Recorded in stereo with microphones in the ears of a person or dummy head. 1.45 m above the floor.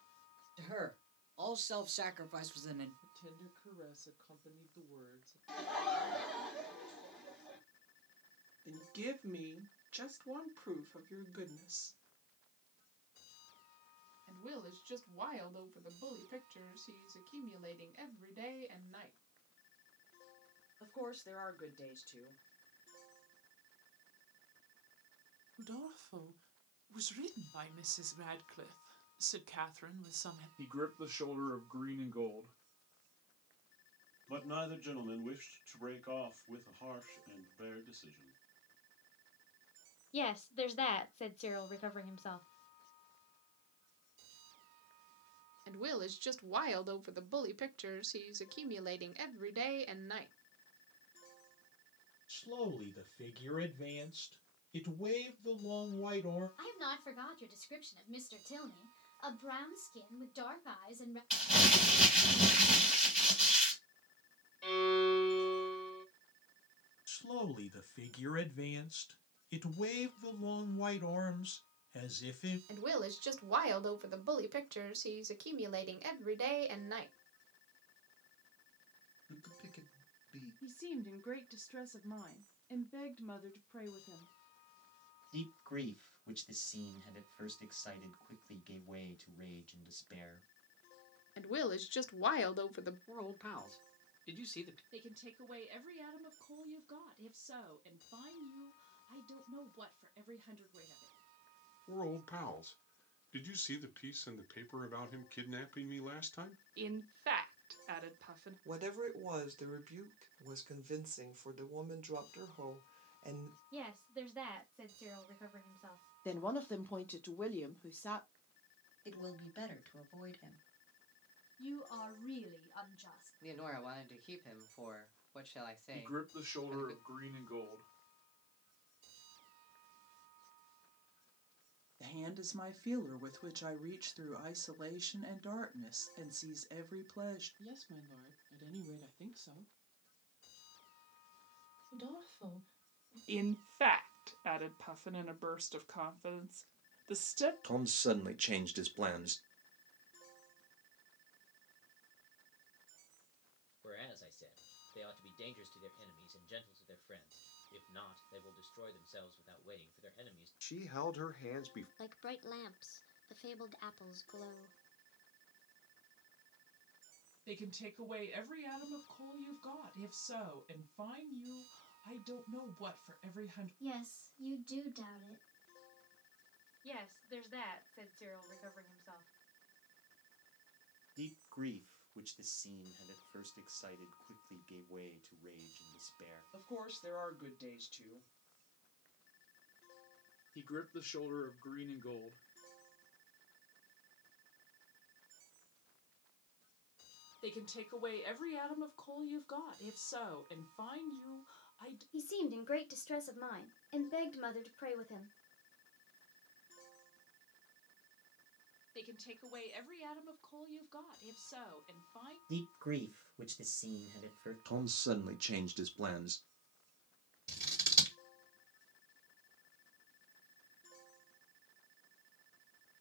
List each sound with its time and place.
0.6 s a man speaking: 20° right (ahead or behind), 1.3 m; by 2.9 s 80° right, 0.6 m
3.0 s a woman speaking: 20° right (ahead or behind), 1.7 m
5.5 s laughter: centre (ahead or behind), 1.3 m
8.7 s a woman speaking: 10° right (ahead or behind), 1.5 m
14.3 s a woman speaking: 40° right (ahead or behind), 1.3 m
20.8 s a woman speaking: 10° left (ahead or behind), 1.1 m
25.6 s a woman speaking: 65° right (ahead or behind), 0.6 m
30.6 s a man speaking: 20° right (ahead or behind), 0.7 m
34.3 s a man speaking: 15° right (ahead or behind), 1.5 m
40.1 s a woman speaking: 40° left (ahead or behind), 0.7 m
45.7 s a woman speaking: 70° right (ahead or behind), 0.7 m
52.3 s a man speaking: 30° left (ahead or behind), 1.0 m
56.6 s a woman speaking: 20° left (ahead or behind), 1.2 m
61.3 s crumpling: centre (ahead or behind), 2 m
64.6 s a violin: 5° left (ahead or behind), 1.9 m
67.1 s a man speaking: 55° left (ahead or behind), 0.8 m
72.7 s a woman speaking: 60° right (ahead or behind), 0.9 m
79.3 s a man speaking: 25° left (ahead or behind), 1.1 m
80.6 s a woman speaking: 10° left (ahead or behind), 0.8 m
85.3 s a man speaking: 5° left (ahead or behind), 2.0 m
91.4 s a woman speaking: 55° left (ahead or behind), 0.5 m
93.1 s a man speaking: 10° left (ahead or behind), 0.9 m
94.9 s a woman speaking: 35° right (ahead or behind), 0.8 m
101.9 s a man speaking: 15° left (ahead or behind), 1.1 m
106.8 s a woman speaking: 50° right (ahead or behind), 0.8 m
108.7 s a woman speaking: 40° right (ahead or behind), 1.0 m
113.7 s a woman speaking: 5° right (ahead or behind), 0.9 m
116.2 s a woman speaking: 10° left (ahead or behind), 0.7 m
119.0 s a woman speaking: 10° left (ahead or behind), 2.0 m
121.6 s a woman speaking: 25° left (ahead or behind), 1.2 m
123.4 s a man speaking: centre (ahead or behind), 0.9 m
125.9 s a man speaking: 15° right (ahead or behind), 1.3 m
132.0 s a woman speaking: 20° right (ahead or behind), 0.9 m
137.6 s a woman speaking: 30° right (ahead or behind), 0.7 m
141.9 s a woman speaking: 5° right (ahead or behind), 1.9 m
143.3 s a woman speaking: 35° right (ahead or behind), 0.5 m
147.6 s a man speaking: 35° right (ahead or behind), 0.5 m
153.8 s a man speaking: 35° left (ahead or behind), 0.9 m
160.6 s a man speaking: 55° left (ahead or behind), 0.5 m
162.0 s a woman speaking: 55° left (ahead or behind), 0.5 m
167.5 s a woman speaking: 45° right (ahead or behind), 1.1 m
173.8 s a woman speaking: 5° right (ahead or behind), 1.5 m
176.8 s a woman speaking: 10° left (ahead or behind), 1.6 m
181.2 s a man speaking: 35° right (ahead or behind), 0.7 m
186.5 s a woman speaking: 10° left (ahead or behind), 1.6 m
190.6 s a man speaking: 50° left (ahead or behind), 0.5 m
197.4 s a woman speaking: 20° left (ahead or behind), 0.8 m
202.1 s a woman speaking: 35° left (ahead or behind), 0.8 m
208.9 s a woman speaking: 5° left (ahead or behind), 1.3 m
212.5 s a man speaking: 50° right (ahead or behind), 0.9 m
214.7 s a man speaking: 80° right, 0.5 m
217.5 s scissors: 15° right (ahead or behind), 1.8 m